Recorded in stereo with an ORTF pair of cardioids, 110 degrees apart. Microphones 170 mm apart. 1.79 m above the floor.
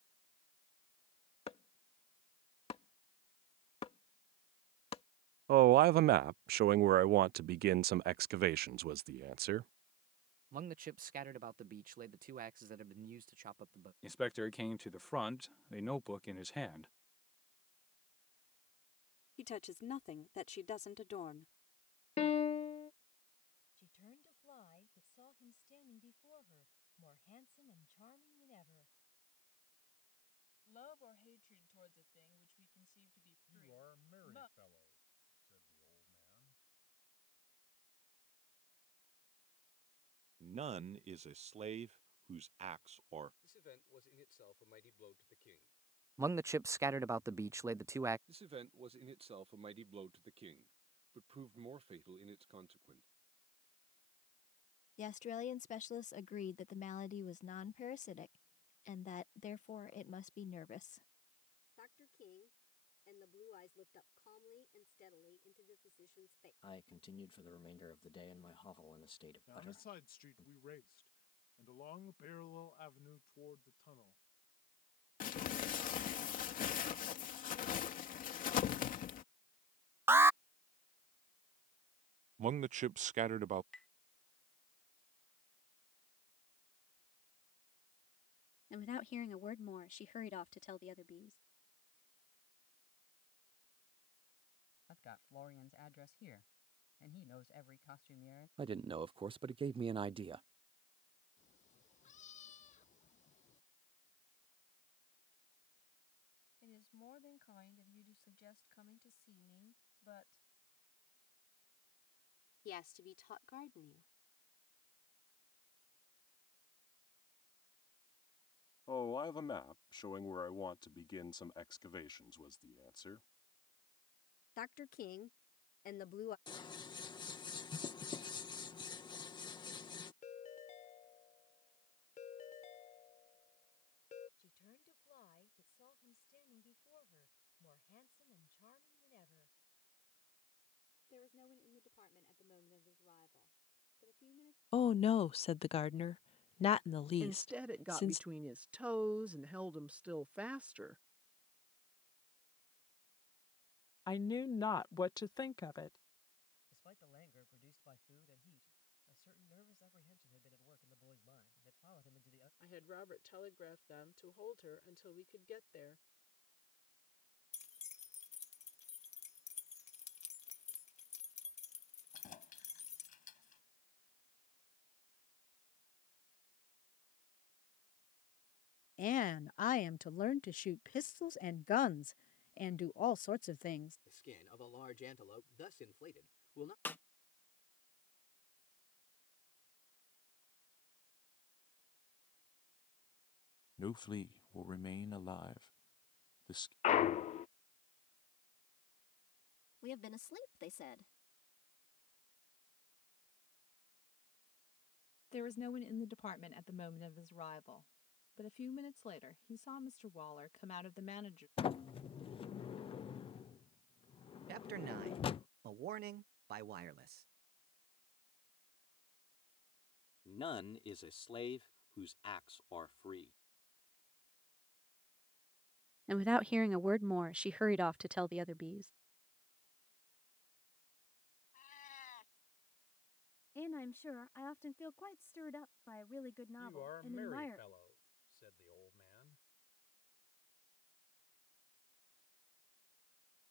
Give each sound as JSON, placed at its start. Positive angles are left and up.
{"t": 1.5, "sound": "chopping", "azimuth_deg": 35}
{"t": 5.5, "sound": "a man speaking", "azimuth_deg": -65}
{"t": 10.5, "sound": "a man speaking", "azimuth_deg": -55}
{"t": 14.0, "sound": "a man speaking", "azimuth_deg": 0}
{"t": 19.4, "sound": "a woman speaking", "azimuth_deg": 45}
{"t": 22.2, "sound": "a piano", "azimuth_deg": 40}
{"t": 23.8, "sound": "a woman speaking", "azimuth_deg": 50}
{"t": 30.7, "sound": "a woman speaking", "azimuth_deg": 50}
{"t": 33.5, "sound": "a man speaking", "azimuth_deg": 70}
{"t": 40.4, "sound": "a man speaking", "azimuth_deg": -40}
{"t": 43.4, "sound": "a man speaking", "azimuth_deg": 55}
{"t": 46.2, "sound": "a man speaking", "azimuth_deg": -15}
{"t": 48.3, "sound": "a man speaking", "azimuth_deg": -35}
{"t": 55.0, "sound": "a woman speaking", "azimuth_deg": 45}
{"t": 61.8, "sound": "a woman speaking", "azimuth_deg": 55}
{"t": 66.6, "sound": "a man speaking", "azimuth_deg": 30}
{"t": 69.5, "sound": "a man speaking", "azimuth_deg": 60}
{"t": 75.2, "sound": "crumpling", "azimuth_deg": 55}
{"t": 80.1, "sound": "an alarm", "azimuth_deg": -15}
{"t": 82.4, "sound": "a man speaking", "azimuth_deg": -45}
{"t": 83.7, "sound": "tapping", "azimuth_deg": 5}
{"t": 88.7, "sound": "a woman speaking", "azimuth_deg": 50}
{"t": 94.9, "sound": "a man speaking", "azimuth_deg": 70}
{"t": 98.6, "sound": "a man speaking", "azimuth_deg": -30}
{"t": 101.4, "sound": "a cat meowing", "azimuth_deg": 45}
{"t": 106.6, "sound": "a woman speaking", "azimuth_deg": 65}
{"t": 112.7, "sound": "a woman speaking", "azimuth_deg": 65}
{"t": 118.9, "sound": "a man speaking", "azimuth_deg": 25}
{"t": 124.6, "sound": "a woman speaking", "azimuth_deg": 55}
{"t": 126.5, "sound": "scissors", "azimuth_deg": 25}
{"t": 130.2, "sound": "a ringtone", "azimuth_deg": 45}
{"t": 134.4, "sound": "a woman speaking", "azimuth_deg": 65}
{"t": 141.1, "sound": "a woman speaking", "azimuth_deg": 45}
{"t": 144.7, "sound": "a woman speaking", "azimuth_deg": 35}
{"t": 147.2, "sound": "a woman speaking", "azimuth_deg": -5}
{"t": 154.1, "sound": "a woman speaking", "azimuth_deg": 25}
{"t": 156.7, "sound": "a man speaking", "azimuth_deg": 60}
{"t": 162.6, "sound": "a woman speaking", "azimuth_deg": 60}
{"t": 167.5, "sound": "keys jangling", "azimuth_deg": 45}
{"t": 172.1, "sound": "keys jangling", "azimuth_deg": 50}
{"t": 179.0, "sound": "a woman speaking", "azimuth_deg": 55}
{"t": 184.1, "sound": "a man speaking", "azimuth_deg": 50}
{"t": 186.8, "sound": "a snare drum", "azimuth_deg": 10}
{"t": 193.8, "sound": "a man speaking", "azimuth_deg": 25}
{"t": 196.8, "sound": "a clunk", "azimuth_deg": 45}
{"t": 199.8, "sound": "a woman speaking", "azimuth_deg": 65}
{"t": 205.3, "sound": "a woman speaking", "azimuth_deg": 40}
{"t": 211.6, "sound": "a sliding door", "azimuth_deg": 35}
{"t": 214.5, "sound": "a man speaking", "azimuth_deg": -65}
{"t": 220.2, "sound": "a man speaking", "azimuth_deg": 35}
{"t": 226.1, "sound": "a woman speaking", "azimuth_deg": -5}
{"t": 231.5, "sound": "a cat meowing", "azimuth_deg": 50}
{"t": 233.6, "sound": "a woman speaking", "azimuth_deg": 15}
{"t": 236.6, "sound": "a man speaking", "azimuth_deg": 60}